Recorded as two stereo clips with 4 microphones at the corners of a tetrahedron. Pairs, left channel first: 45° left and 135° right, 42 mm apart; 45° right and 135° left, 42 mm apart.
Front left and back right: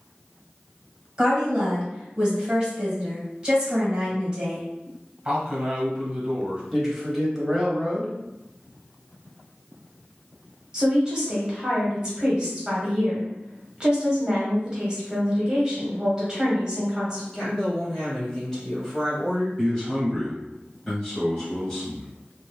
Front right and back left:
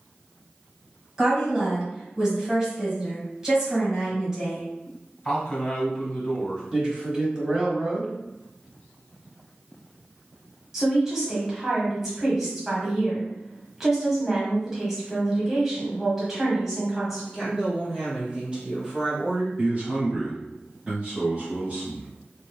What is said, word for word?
Gardy Ludd was the first visitor, just for a night and a day. How can I open the door? Did you forget the railroad? So each estate hired its priests by the year, just as men with a taste for litigation hold attorneys in constant... Captain Bill won't have anything to do, for I've ordered... He is hungry, and so is Wilson.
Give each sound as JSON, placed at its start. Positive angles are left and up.
{"t": 1.2, "sound": "a woman speaking", "azimuth_deg": -170, "distance_m": 1.5}
{"t": 5.2, "sound": "a man speaking", "azimuth_deg": -100, "distance_m": 1.2}
{"t": 6.7, "sound": "a man speaking", "azimuth_deg": 155, "distance_m": 0.9}
{"t": 10.7, "sound": "a woman speaking", "azimuth_deg": -160, "distance_m": 1.1}
{"t": 17.3, "sound": "a woman speaking", "azimuth_deg": 120, "distance_m": 1.6}
{"t": 19.6, "sound": "a man speaking", "azimuth_deg": 120, "distance_m": 1.1}